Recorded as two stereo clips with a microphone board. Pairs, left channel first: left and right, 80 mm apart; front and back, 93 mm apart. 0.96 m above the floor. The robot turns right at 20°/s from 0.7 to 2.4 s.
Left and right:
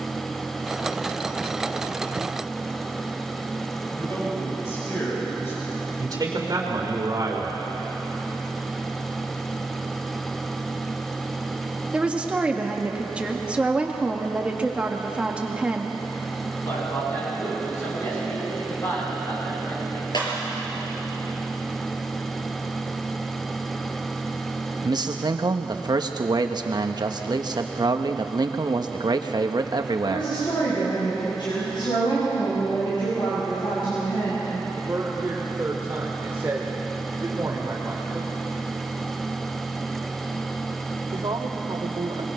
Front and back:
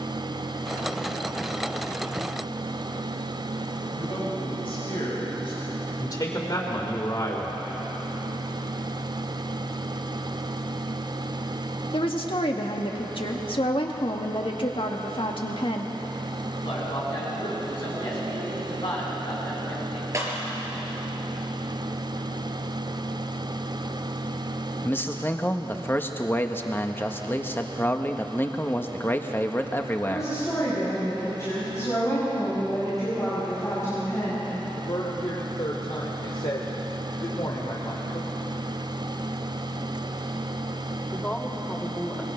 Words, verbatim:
You take up that money or I. There was a story behind the picture, so I went home and let it drip out of a fountain pen. What about that food? Missus Lincoln, the first to weigh this man justly, said proudly that Lincoln was the great favorite everywhere. There was a story behind the picture, so I went home and let it drip out of the fountain pen. The bird appeared the third time and said, "Good morning, my father." We've always called him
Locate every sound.
3.9 s a man speaking: 30° left, 7.5 m
6.0 s a man speaking: 45° right, 4 m
11.9 s a woman speaking: 15° right, 1.9 m
16.6 s a man speaking: 35° left, 9 m
20.1 s breaking glass: 120° left, 5 m
24.8 s a man speaking: 65° right, 1.2 m
30.0 s a woman speaking: 60° left, 6.5 m
34.8 s a man speaking: 30° right, 3 m
41.1 s a woman speaking: 75° right, 1.9 m